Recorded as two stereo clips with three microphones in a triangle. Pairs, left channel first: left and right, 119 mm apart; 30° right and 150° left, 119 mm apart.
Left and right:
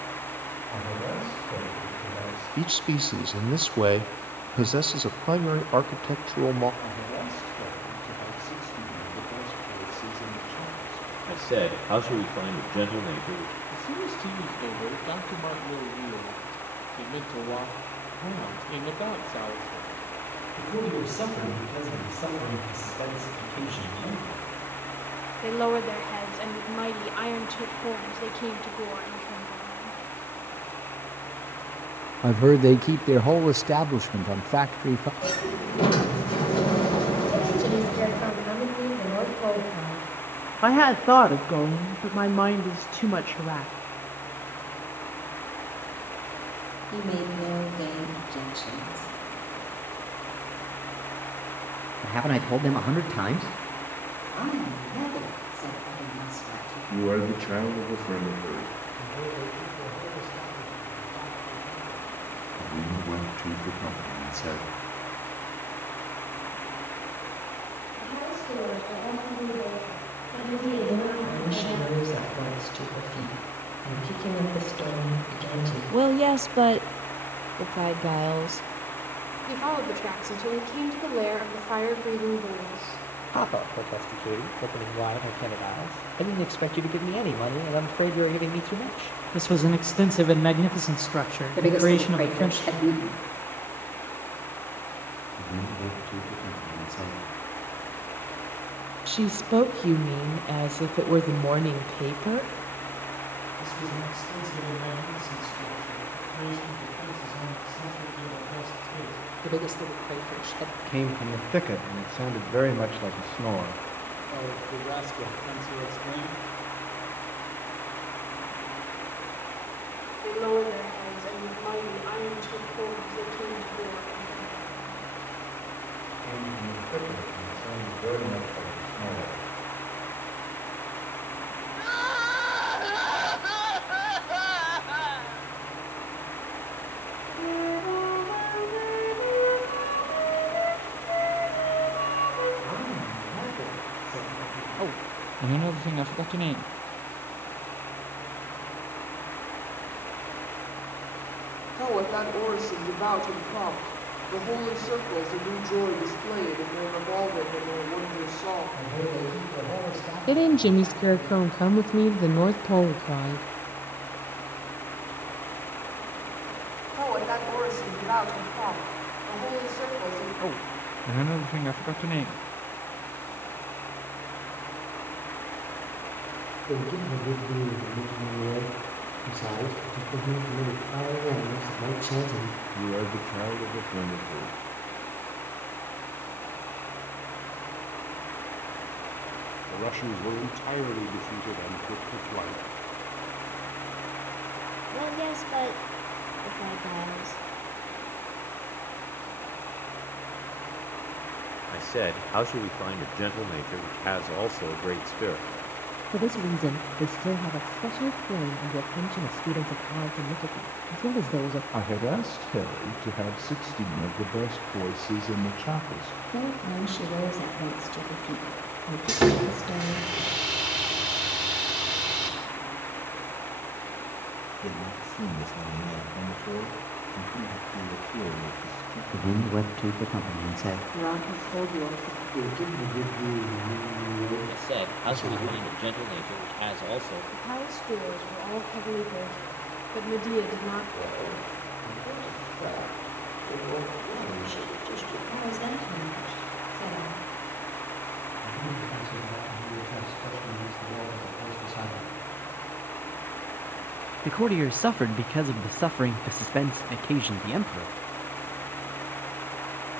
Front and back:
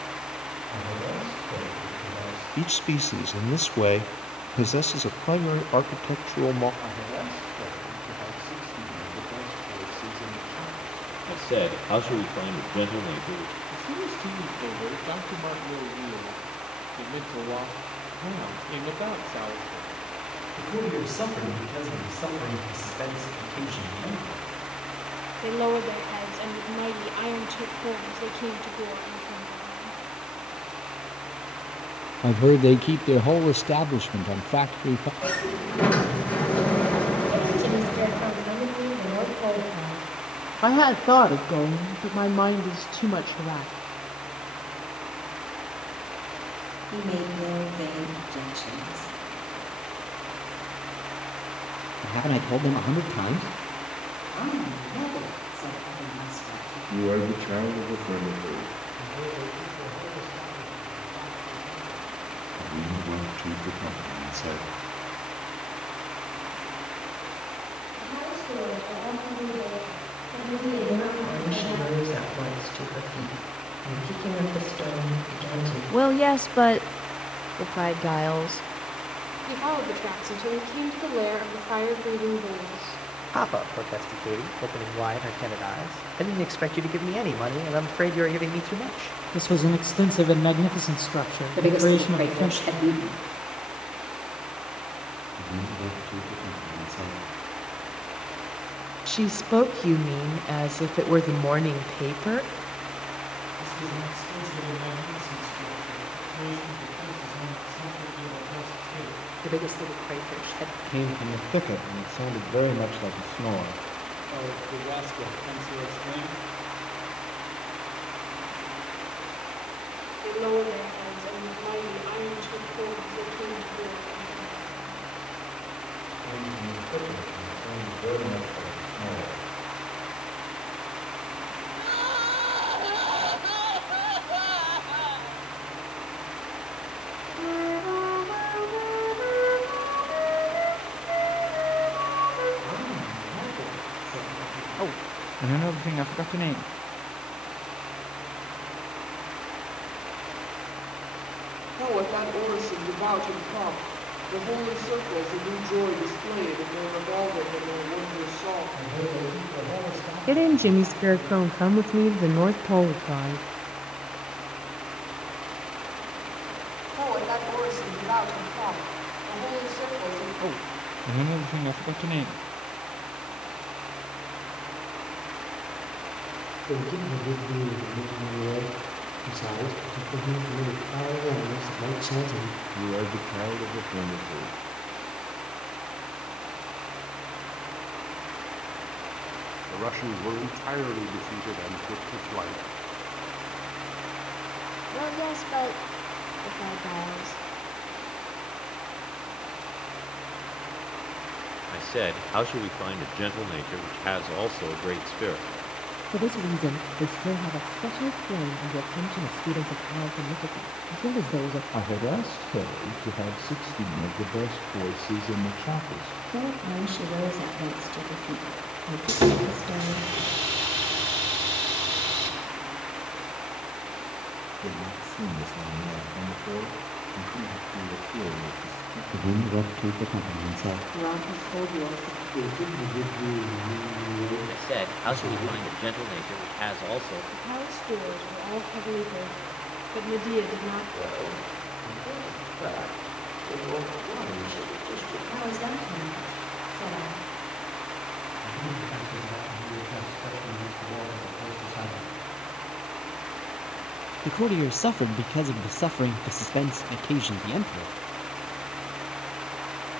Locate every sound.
0.7 s a man speaking: 175° right, 7 m
2.6 s a man speaking: 50° right, 0.8 m
6.8 s a man speaking: 75° left, 3.5 m
11.3 s a man speaking: 35° right, 1.5 m
13.7 s a man speaking: 120° left, 2.5 m
20.6 s a man speaking: 60° left, 7 m
25.4 s a woman speaking: 170° left, 1.6 m
32.2 s a man speaking: 30° right, 0.6 m
35.2 s a sliding door: 45° left, 2.5 m
37.3 s a woman speaking: 160° left, 7 m
40.6 s a woman speaking: 20° left, 1.0 m
46.9 s a woman speaking: 135° left, 4.5 m
52.0 s a man speaking: 10° right, 1.4 m
54.3 s a woman speaking: 30° left, 4.5 m
56.9 s a man speaking: 175° right, 3.5 m
59.0 s a man speaking: 155° left, 5.5 m
62.6 s a man speaking: 155° left, 3 m
68.0 s a woman speaking: 105° left, 8.5 m
70.9 s a woman speaking: 50° left, 6 m
75.9 s a woman speaking: 110° right, 0.6 m
79.5 s a woman speaking: 155° right, 3 m
83.3 s a man speaking: 60° left, 1.4 m
89.3 s a man speaking: 10° left, 1.1 m
91.6 s a woman speaking: 160° left, 4.5 m
95.4 s a man speaking: 130° left, 3.5 m
99.1 s a woman speaking: 115° right, 1.2 m
103.6 s a man speaking: 140° left, 9.5 m
109.4 s a woman speaking: 135° right, 2 m
110.9 s a man speaking: 10° right, 1.9 m
114.3 s a man speaking: 145° left, 4.5 m
120.2 s a woman speaking: 155° left, 6 m
126.2 s a man speaking: 10° left, 9.5 m
131.8 s crying: 175° right, 0.6 m
137.4 s a flute: 95° left, 3 m
142.6 s a woman speaking: 170° left, 4.5 m
144.8 s a man speaking: 100° right, 0.7 m
151.8 s a woman speaking: 145° left, 4 m
158.8 s a man speaking: 160° left, 9 m
160.3 s a woman speaking: 95° left, 0.6 m
166.9 s a woman speaking: 160° right, 4.5 m
170.4 s a man speaking: 160° left, 0.9 m
176.7 s a man speaking: 15° left, 5 m
182.8 s a man speaking: 155° right, 1.1 m
189.7 s a man speaking: 85° left, 1.2 m
194.9 s a woman speaking: 85° right, 1.7 m
201.7 s a man speaking: 40° left, 0.7 m
206.1 s a woman speaking: 10° left, 0.8 m
211.7 s a man speaking: 5° left, 1.3 m
216.3 s a woman speaking: 115° left, 3.5 m
219.1 s sawing: 170° right, 4.5 m
224.6 s a man speaking: 85° left, 2 m
229.1 s a man speaking: 175° left, 1.1 m
230.9 s a woman speaking: 15° left, 2.5 m
232.3 s a man speaking: 10° right, 4.5 m
234.5 s a man speaking: 110° right, 1.2 m
237.3 s a woman speaking: 150° left, 3 m
240.9 s a man speaking: 75° left, 5.5 m
245.3 s a woman speaking: 85° left, 6.5 m
248.4 s a man speaking: 40° left, 9 m
254.2 s a man speaking: 15° right, 0.6 m